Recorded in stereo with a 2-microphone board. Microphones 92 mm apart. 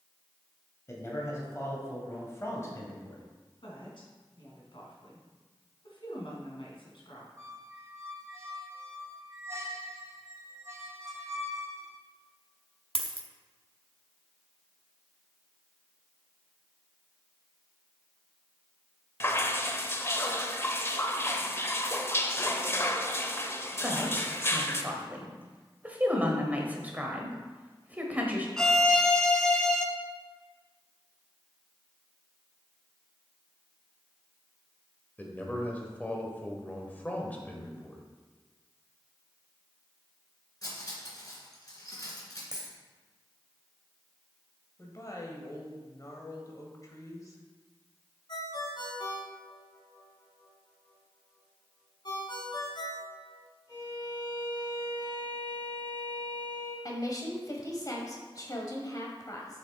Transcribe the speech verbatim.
It never has a fall of full-grown frogs been reported? But, he added thoughtfully, a few among them might subscribe. But, he added softly, a few among them might subscribe. If your country's... It never has a fall of full-grown frogs been reported? Goodbye, old gnarled oak trees. Admission fifty cents, children half price.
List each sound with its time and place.
0.9 s a man speaking: 30° left (ahead or behind), 1.9 m
3.6 s a woman speaking: 65° left (ahead or behind), 2.5 m
7.4 s a squeak: 30° right (ahead or behind), 0.8 m
12.9 s a dropped coin: 75° right (ahead or behind), 0.6 m
19.2 s dripping: 30° left (ahead or behind), 0.6 m
23.8 s a woman speaking: 15° right (ahead or behind), 1.2 m
28.6 s a violin: 10° left (ahead or behind), 0.8 m
35.2 s a man speaking: 20° left (ahead or behind), 1.2 m
40.6 s cutlery clinking: 45° left (ahead or behind), 2.5 m
42.5 s a dropped coin: 40° right (ahead or behind), 3 m
44.8 s a woman speaking: 35° left (ahead or behind), 1.3 m
48.3 s a ringtone: 50° left (ahead or behind), 1.9 m
53.7 s a violin: 45° left (ahead or behind), 2.5 m
56.9 s a woman speaking: 40° left (ahead or behind), 1.5 m